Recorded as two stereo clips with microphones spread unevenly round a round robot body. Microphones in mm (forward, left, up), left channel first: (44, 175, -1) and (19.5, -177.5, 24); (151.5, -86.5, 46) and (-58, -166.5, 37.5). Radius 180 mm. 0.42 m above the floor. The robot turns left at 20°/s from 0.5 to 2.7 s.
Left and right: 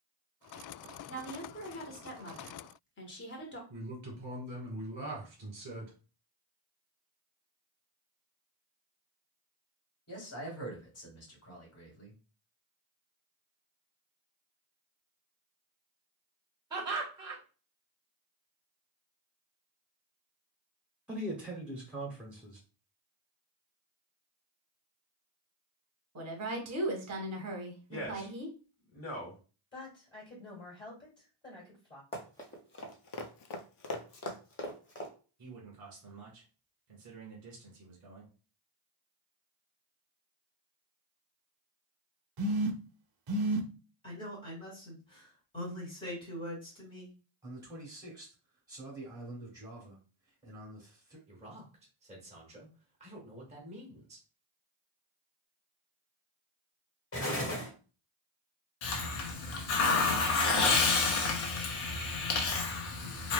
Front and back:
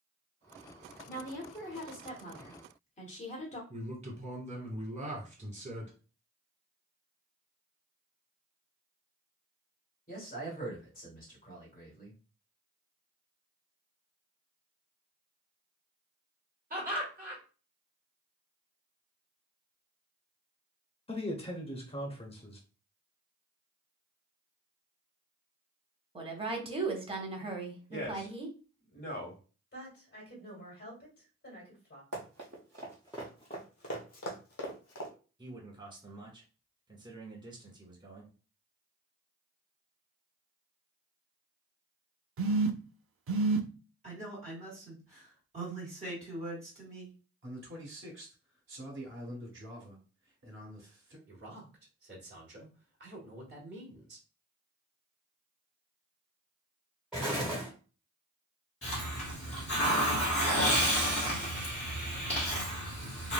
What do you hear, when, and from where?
1.1 s a woman speaking: 95° left, 1.0 m; by 3.6 s 65° left, 1.0 m
3.7 s a man speaking: 120° right, 1.9 m
10.1 s a man speaking: 65° left, 2 m
16.7 s laughter: 170° right, 1.7 m
21.1 s a man speaking: straight ahead, 0.8 m
26.1 s a woman speaking: 110° right, 1.0 m
27.9 s a man speaking: 60° left, 1.9 m
29.7 s a woman speaking: 45° left, 1.8 m
32.1 s running footsteps: 160° left, 1.0 m; by 35.1 s 25° left, 1.4 m
35.4 s a man speaking: 100° right, 1.2 m
42.4 s a phone buzzing: 130° right, 0.5 m
44.0 s a man speaking: 155° left, 1.8 m
47.4 s a man speaking: 175° right, 1.8 m
51.3 s a man speaking: 165° right, 1.2 m
57.1 s an explosion: 115° left, 1.4 m
58.8 s a hiss: 85° left, 0.9 m